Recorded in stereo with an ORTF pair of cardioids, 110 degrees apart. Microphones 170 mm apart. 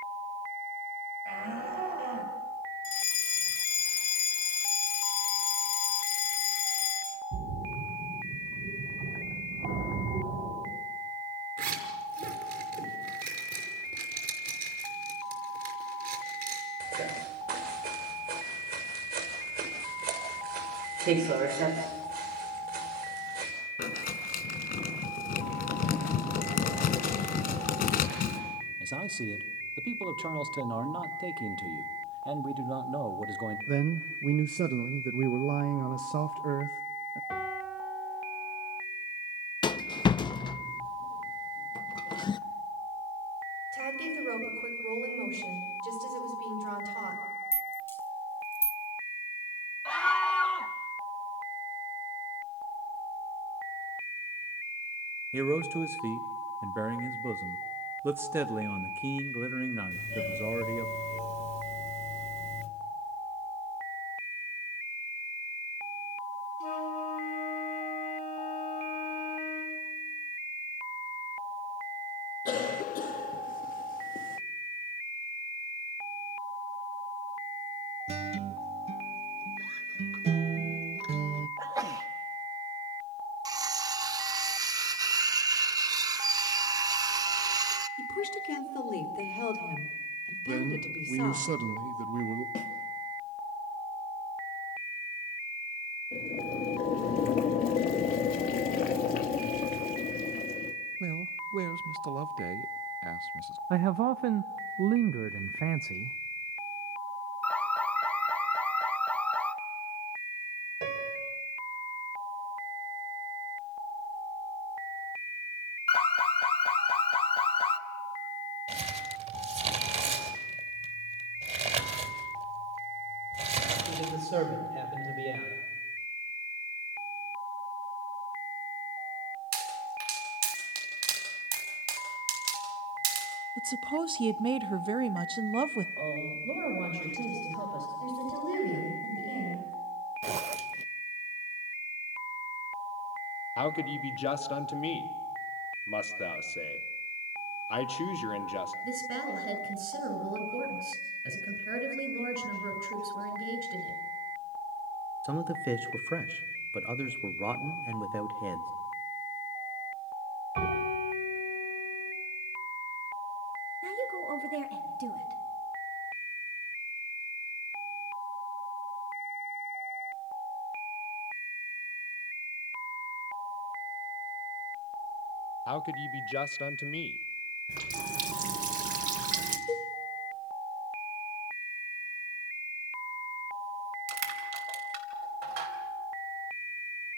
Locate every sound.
1.2 s a shout: 65° right, 8.5 m
2.8 s a fire alarm: 60° left, 4 m
7.3 s a splash: 65° right, 7 m
11.6 s a zipper: 65° right, 5.5 m
16.8 s footsteps: 65° right, 6.5 m
23.8 s crumpling: 60° left, 4 m
28.8 s a man speaking: 30° right, 1.6 m
33.7 s a man speaking: 55° right, 0.7 m
37.3 s a piano: 5° right, 1.1 m
39.6 s a rattle: 25° left, 0.6 m
43.7 s a woman speaking: 70° right, 6 m
47.5 s a rattle: 15° left, 1.2 m
49.9 s a scream: 5° left, 1.1 m
55.3 s a man speaking: 15° right, 1.1 m
59.9 s a doorbell: 45° left, 3 m
66.6 s a flute: 55° left, 3.5 m
72.5 s a cough: 55° left, 1.7 m
78.1 s a guitar: 35° right, 0.7 m
81.6 s a sneeze: 20° right, 1.3 m
83.5 s cutlery clinking: 25° right, 0.7 m
88.0 s a woman speaking: 60° left, 3 m
90.5 s a man speaking: 50° right, 1.2 m
92.5 s a snare drum: 50° left, 2.5 m
96.1 s boiling: 60° left, 3 m
101.0 s a man speaking: 65° right, 0.6 m
103.7 s a man speaking: 65° right, 0.5 m
107.4 s an alarm: 10° left, 0.9 m
110.8 s a piano: 70° right, 4.5 m
115.9 s an alarm: 30° left, 1.3 m
118.7 s crumpling: 40° right, 3.5 m
123.9 s a man speaking: 70° right, 4.5 m
129.5 s a pop: 65° right, 6 m
133.6 s a woman speaking: 30° right, 0.9 m
136.0 s a woman speaking: 65° right, 5 m
138.0 s a woman speaking: 70° right, 7.5 m
140.2 s a zipper: 40° right, 0.8 m
143.6 s a man speaking: 35° left, 1.7 m
148.8 s a woman speaking: 60° right, 6.5 m
155.2 s a man speaking: 10° right, 1.6 m
160.6 s a piano: 70° right, 7 m
163.8 s a woman speaking: 70° right, 2.5 m
175.7 s a man speaking: 35° left, 0.5 m
177.7 s a running tap: 50° right, 2.5 m
179.7 s a cowbell: 30° left, 1.7 m
184.1 s crushing: 70° right, 4.5 m